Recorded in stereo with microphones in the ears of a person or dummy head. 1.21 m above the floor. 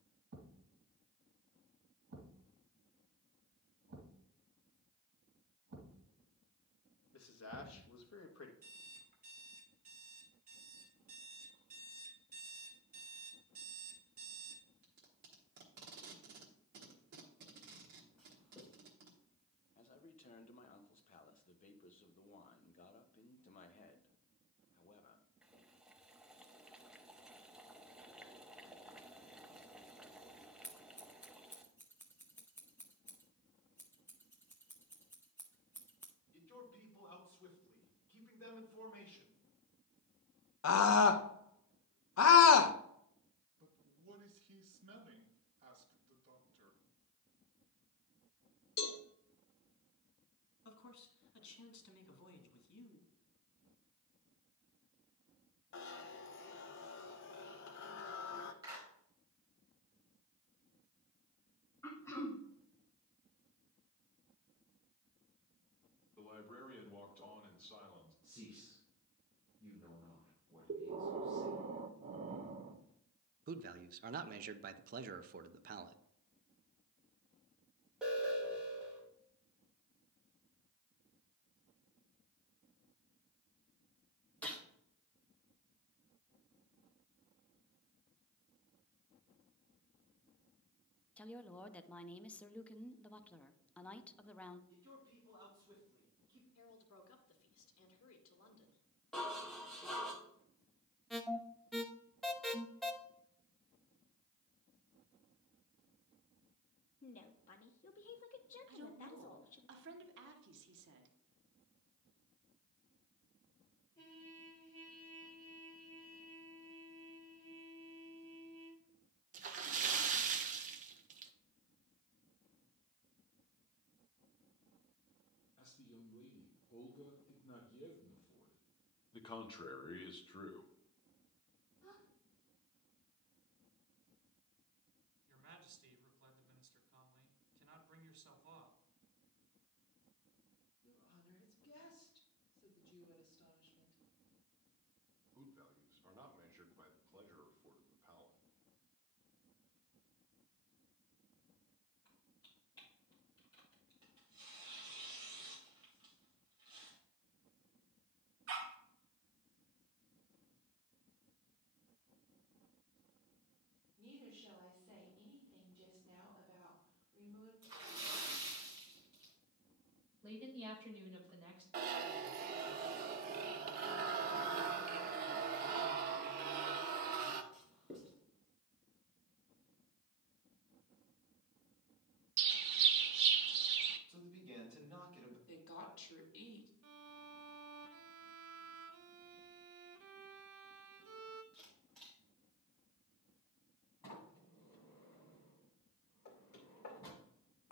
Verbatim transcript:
Missus Ash was very pretty. As I returned to my uncle's palace, the vapors of the wine got up into my head. However, get your people out swiftly, keeping them in formation. Ah! Ah! But what is he smelling? Asked the doctor. Of course, a chance to make a voyage with you. The librarian walked on in silence. Cease. You know not what it is you say. Food values are not measured by the pleasure afforded the palate. Tell your lord that my name is Sir Lucan the Butler, a knight of the Round. Get your people out swiftly. Keep Harold broke up the feast and hurried to London. No, Bunny, you'll behave like a gentleman, that is all. A friend of Afy's, he said. Ask the young lady, Olga Ignatyevna, for it. The contrary is true. Huh? Your Majesty, replied the minister calmly, cannot bring yourself up. Your Honor has guessed, said the Jew in astonishment. Food values are not measured by the pleasure afforded the palate. Neither shall I say anything just now about remove. Late in the afternoon of the next So they began to knock it about. They got to eat.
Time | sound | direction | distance
0.3 | a thud | 50° right (ahead or behind) | 1.9 m
7.1 | a man speaking | 80° left | 1.5 m
8.6 | an alarm clock | 45° right (ahead or behind) | 1.6 m
14.8 | tape being pulled | 45° right (ahead or behind) | 0.9 m
18.2 | writing | 5° left (ahead or behind) | 3.5 m
19.8 | a man speaking | 40° left (ahead or behind) | 0.9 m
25.4 | boiling | 5° right (ahead or behind) | 0.9 m
30.6 | scissors | 15° left (ahead or behind) | 0.6 m
36.3 | a man speaking | 15° left (ahead or behind) | 4 m
40.6 | a scream | 85° left | 0.8 m
43.6 | a man speaking | 45° right (ahead or behind) | 1.3 m
48.8 | a cowbell | 75° left (ahead or behind) | 1.8 m
50.6 | a man speaking | 65° left (ahead or behind) | 2 m
55.7 | a zipper | 65° left (ahead or behind) | 0.8 m
58.6 | a clap | 20° right (ahead or behind) | 4 m
61.8 | throat clearing | 15° left (ahead or behind) | 1.3 m
66.2 | a man speaking | 10° left (ahead or behind) | 3.5 m
68.2 | a man speaking | 15° right (ahead or behind) | 3.5 m
70.7 | breathing | 35° right (ahead or behind) | 0.6 m
73.5 | a man speaking | 45° right (ahead or behind) | 0.6 m
78.0 | an alarm | 5° right (ahead or behind) | 2.5 m
84.4 | a gunshot | 10° left (ahead or behind) | 1.4 m
91.2 | a woman speaking | 5° left (ahead or behind) | 0.5 m
94.7 | a man speaking | 20° right (ahead or behind) | 3.5 m
96.5 | a woman speaking | 70° left (ahead or behind) | 1.8 m
99.1 | dishes clattering | 5° left (ahead or behind) | 1.4 m
101.1 | an alarm | centre (ahead or behind) | 0.7 m
107.0 | a woman speaking | 40° left (ahead or behind) | 0.7 m
108.7 | a woman speaking | 65° right (ahead or behind) | 1.1 m
114.0 | a trumpet | 20° left (ahead or behind) | 4 m
119.3 | a splash | 35° right (ahead or behind) | 0.7 m
125.6 | a man speaking | 35° left (ahead or behind) | 1.3 m
129.1 | a man speaking | 25° left (ahead or behind) | 0.9 m
131.8 | a gasp | 20° left (ahead or behind) | 2.5 m
135.3 | a man speaking | 60° right (ahead or behind) | 1.6 m
140.8 | a woman speaking | 50° left (ahead or behind) | 2.5 m
145.3 | a man speaking | 15° right (ahead or behind) | 1.3 m
152.1 | typing on a keyboard | 20° left (ahead or behind) | 3.5 m
154.0 | tearing paper | 25° right (ahead or behind) | 3 m
158.5 | a dog barking | 55° right (ahead or behind) | 1.1 m
164.0 | a woman speaking | 25° right (ahead or behind) | 2.5 m
167.6 | a splash | 25° right (ahead or behind) | 3 m
170.2 | a woman speaking | 5° right (ahead or behind) | 4.5 m
171.7 | a zipper | 50° right (ahead or behind) | 0.8 m
177.5 | writing | 5° right (ahead or behind) | 4 m
182.4 | a bird | 60° right (ahead or behind) | 1.3 m
184.1 | a man speaking | 5° right (ahead or behind) | 4.5 m
185.5 | a woman speaking | 65° left (ahead or behind) | 2.0 m
186.8 | a violin | 70° right (ahead or behind) | 0.7 m
191.5 | a camera shutter | 5° left (ahead or behind) | 3.5 m
194.0 | a sliding door | 25° left (ahead or behind) | 2.5 m
196.2 | knocking | 50° left (ahead or behind) | 2.5 m